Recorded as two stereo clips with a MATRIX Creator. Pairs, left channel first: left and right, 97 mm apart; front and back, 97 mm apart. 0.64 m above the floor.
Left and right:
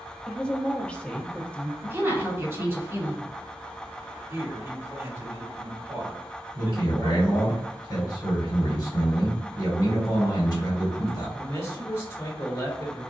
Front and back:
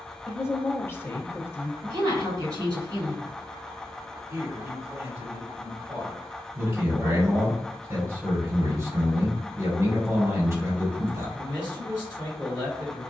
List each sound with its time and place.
0.3 s a woman speaking: 25° left, 0.7 m
1.8 s a woman speaking: 140° right, 1.5 m
4.3 s a man speaking: 130° right, 1.3 m
6.5 s a man speaking: 125° left, 1.6 m
11.4 s a man speaking: 65° left, 1.6 m